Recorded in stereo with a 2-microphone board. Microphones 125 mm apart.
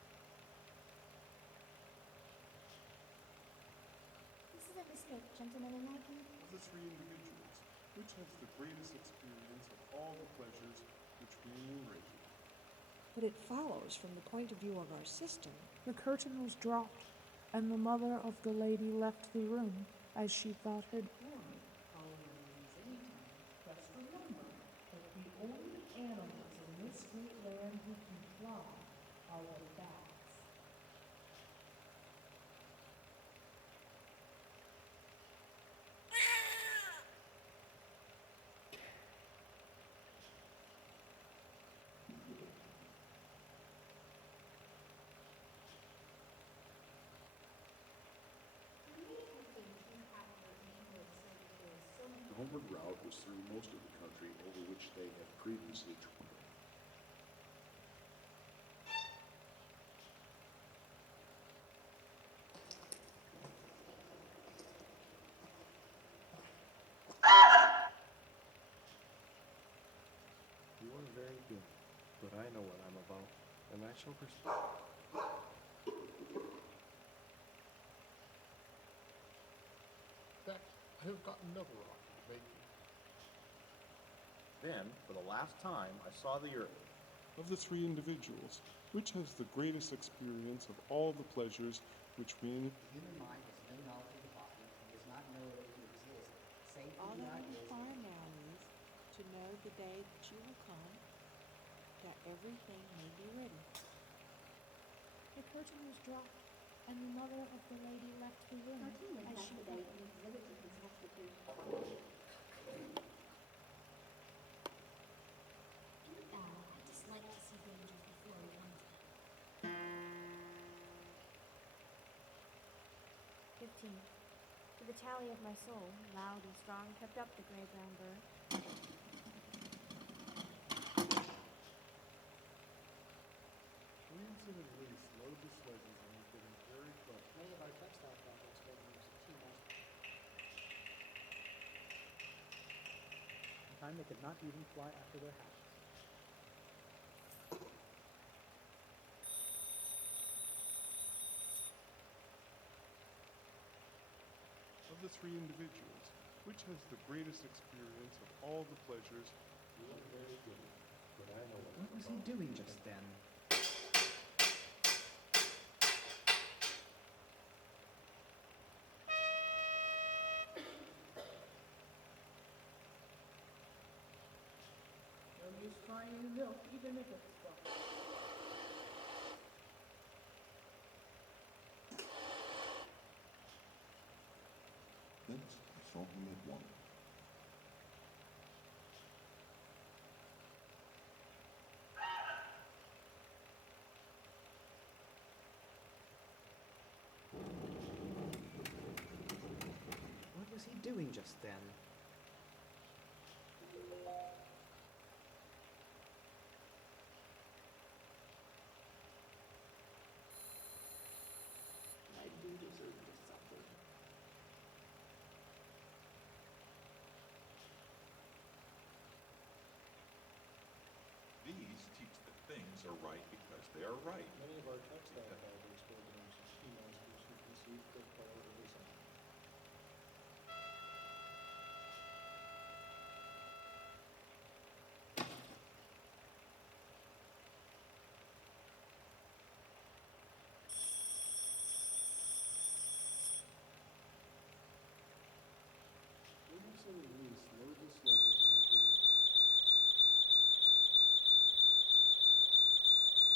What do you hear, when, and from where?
4.5 s a woman speaking: 70° left (ahead or behind), 2.5 m
6.4 s a man speaking: 25° right (ahead or behind), 3 m
13.2 s a woman speaking: 55° right (ahead or behind), 0.8 m
15.9 s a woman speaking: 20° right (ahead or behind), 0.5 m
21.2 s a woman speaking: 55° left (ahead or behind), 7.5 m
23.6 s a woman speaking: 20° right (ahead or behind), 6.5 m
36.1 s a baby crying: 45° left (ahead or behind), 1.7 m
38.7 s whispering: 55° left (ahead or behind), 4.5 m
42.1 s a drawer: 70° left (ahead or behind), 7 m
48.9 s a woman speaking: 80° left, 5 m
52.3 s a man speaking: 45° left (ahead or behind), 3 m
56.2 s a thud: 45° right (ahead or behind), 4.5 m
58.9 s a violin: 50° left (ahead or behind), 1.5 m
62.5 s footsteps: 5° left (ahead or behind), 3 m; by 67.1 s 45° left (ahead or behind), 5 m
67.2 s an alarm: 30° right (ahead or behind), 0.7 m
70.8 s a man speaking: centre (ahead or behind), 1.1 m
74.4 s a dog barking: centre (ahead or behind), 8.5 m
75.9 s a rattle: 60° left (ahead or behind), 8 m
80.5 s a man speaking: 45° left (ahead or behind), 1.5 m
84.6 s a man speaking: 35° left (ahead or behind), 1.2 m
87.4 s a man speaking: 50° left (ahead or behind), 0.5 m
92.8 s a man speaking: 5° left (ahead or behind), 9 m
97.0 s a woman speaking: 50° right (ahead or behind), 0.7 m
103.8 s breaking glass: 25° right (ahead or behind), 7.5 m
105.4 s a woman speaking: 80° left, 0.9 m
108.8 s a woman speaking: 5° left (ahead or behind), 3.5 m
111.5 s a toilet flushing: 15° left (ahead or behind), 7 m
113.0 s chopping: 35° right (ahead or behind), 0.5 m
116.0 s a woman speaking: 65° right (ahead or behind), 7 m
119.6 s a guitar: 55° left (ahead or behind), 3.5 m
123.6 s a woman speaking: 10° left (ahead or behind), 1.2 m
128.5 s a thud: 35° right (ahead or behind), 2.5 m
134.1 s a man speaking: 20° left (ahead or behind), 2.5 m
137.3 s a man speaking: 55° left (ahead or behind), 4.5 m
139.7 s a clap: 70° left (ahead or behind), 10 m
143.7 s a man speaking: 10° right (ahead or behind), 0.9 m
147.2 s a dropped coin: 20° left (ahead or behind), 7 m
149.2 s a bell: 40° left (ahead or behind), 1.0 m
154.9 s a man speaking: 10° right (ahead or behind), 0.7 m
159.8 s a man speaking: 85° left, 5 m
161.8 s a man speaking: 5° right (ahead or behind), 1.9 m
163.5 s hammering: 10° left (ahead or behind), 1.7 m
169.1 s a trumpet: 75° right (ahead or behind), 0.9 m
170.6 s a cough: 10° right (ahead or behind), 3.5 m
175.4 s a woman speaking: 30° right (ahead or behind), 3 m
177.7 s a drawer: 45° right (ahead or behind), 1.9 m
181.9 s a microwave: 20° right (ahead or behind), 0.6 m
185.3 s a man speaking: 70° left (ahead or behind), 1.7 m
192.0 s an alarm: 10° right (ahead or behind), 6 m
197.3 s a bell: 65° left (ahead or behind), 3 m
200.3 s a man speaking: 25° left (ahead or behind), 1.0 m
203.6 s a ringtone: 35° left (ahead or behind), 4 m
210.3 s a bell: 35° right (ahead or behind), 1.6 m
212.1 s a woman speaking: 85° left, 5 m
221.4 s a man speaking: centre (ahead or behind), 4 m
224.4 s a man speaking: 65° right (ahead or behind), 2.5 m
230.5 s a trumpet: 75° left (ahead or behind), 3 m
235.2 s a splash: 80° left, 3 m
240.7 s a bell: 30° left (ahead or behind), 1.1 m
246.5 s a man speaking: 45° right (ahead or behind), 4 m
248.1 s a fire alarm: 55° left (ahead or behind), 1.4 m